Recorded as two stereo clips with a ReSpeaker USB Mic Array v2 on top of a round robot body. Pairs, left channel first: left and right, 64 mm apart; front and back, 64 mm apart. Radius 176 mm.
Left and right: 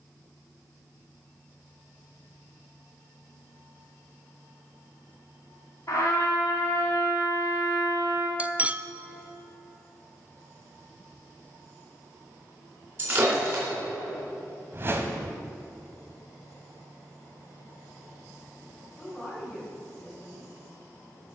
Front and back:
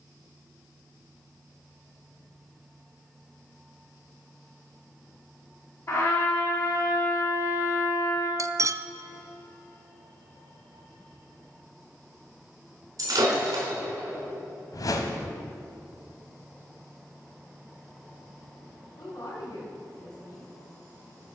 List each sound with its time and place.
5.9 s a trumpet: 50° left, 3 m
8.4 s cutlery clinking: 155° right, 0.5 m
13.0 s breaking glass: 145° right, 3.5 m
14.7 s a whoosh: 35° right, 0.9 m
19.0 s a woman speaking: 15° left, 3.5 m